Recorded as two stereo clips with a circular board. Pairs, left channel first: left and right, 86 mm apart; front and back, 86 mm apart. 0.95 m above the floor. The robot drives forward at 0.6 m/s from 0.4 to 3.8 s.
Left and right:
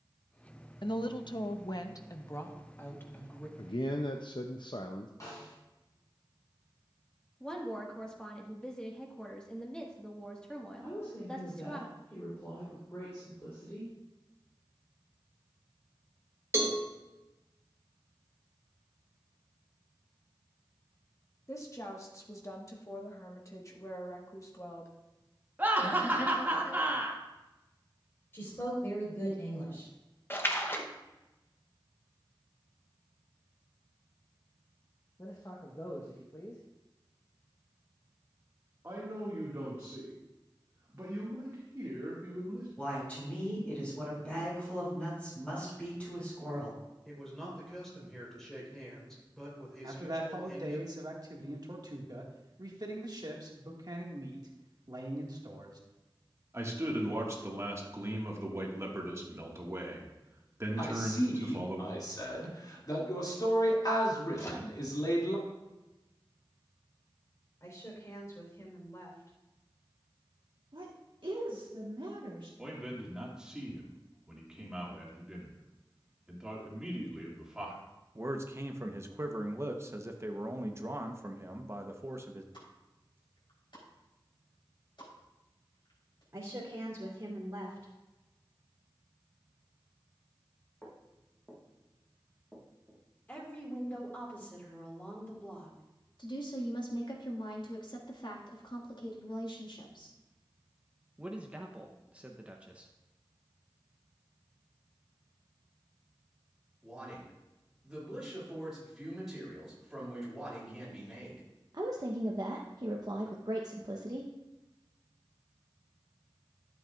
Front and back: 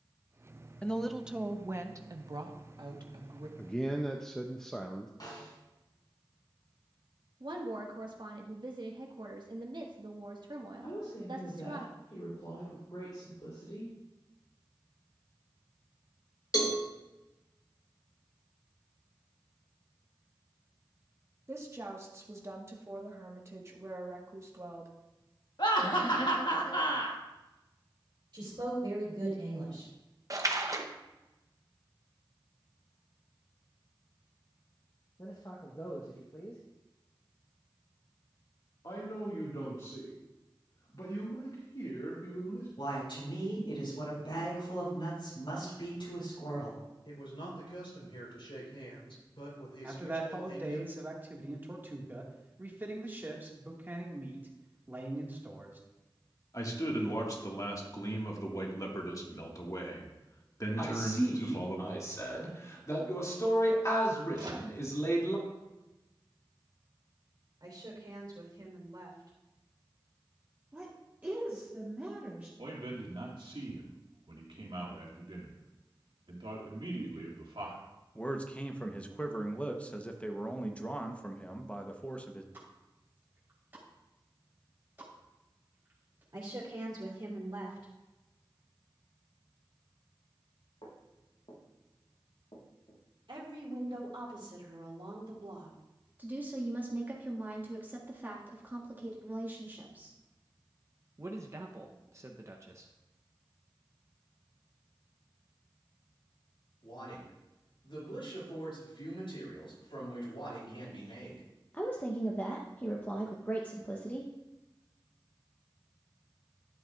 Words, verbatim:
And the little toad went and brought out a great... Again, that sudden silence. One war correspondent who visited headquarters in the midst of the war's turmoil. I was thinking that, he replied with great simplicity. This jousts was done to for the hermitage where a recluse dwelled. She spoke very good English. Let us talk of those, if you please. I know you don't see, but you might hear if you would listen. Why, to me, it is what a bag full of nuts must be to a squirrel. It was not the custom here to shake hands, but with the After that followed days of activity in Tortuga, refitting the ships, boucanning meat, laying in stores. I stood and watched the last gleam of the white leopardess melt away, then turned I see, to follow. I said, that your story as written is laid low. I shook hands with him and left. What is the matter? Oinven did not see him when he came out after dinner, and thought immediately of the file. Words came from his quivering lips as if they were only drawn from him by the force of his... I shook hands with him and left. Every window opposite her along the block. To do so, you must make up your mind to accept the fact of complicated relationships. What is Dapple? Said the Duchess. Wadding. The bush affords few materials from which wadding can be made. I was thinking of that, he replied with great simplicity.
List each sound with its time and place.
0.8 s a woman speaking: 75° left, 0.7 m; by 3.5 s 160° left, 1.6 m
3.6 s a man speaking: 65° left, 0.5 m; by 5.1 s 85° left, 0.5 m
5.2 s a snare drum: 40° left, 5 m
7.4 s a woman speaking: 170° left, 1.4 m
10.8 s a woman speaking: 30° left, 3 m
16.5 s a cowbell: 35° right, 1.4 m
21.5 s a woman speaking: 130° left, 1.3 m
25.6 s laughter: 25° right, 1.6 m
28.3 s a woman speaking: 145° left, 3.5 m
30.3 s a splash: 145° left, 0.8 m
35.2 s a man speaking: 45° left, 1.0 m
38.8 s a man speaking: 30° right, 2 m
42.8 s a woman speaking: 15° left, 4.5 m
47.0 s a man speaking: 5° left, 4 m
49.8 s a man speaking: 115° right, 1.6 m
56.5 s a man speaking: 40° right, 1.5 m
60.8 s a man speaking: 50° left, 2.5 m
64.4 s a microwave: 145° left, 1.5 m
67.6 s a woman speaking: 140° left, 3.5 m
70.7 s a woman speaking: 110° right, 1.5 m
72.6 s a man speaking: 175° right, 2 m
78.2 s a man speaking: 65° right, 0.8 m
82.5 s a pop: 115° left, 3.5 m
86.3 s a woman speaking: 140° right, 2.5 m
90.8 s footsteps: 15° left, 4 m; by 93.0 s 5° right, 3.5 m
93.3 s a woman speaking: 155° left, 2 m
96.2 s a woman speaking: 110° left, 1.8 m
101.2 s a man speaking: 160° right, 0.7 m
106.8 s a man speaking: 10° right, 5 m
111.7 s a woman speaking: 65° right, 0.8 m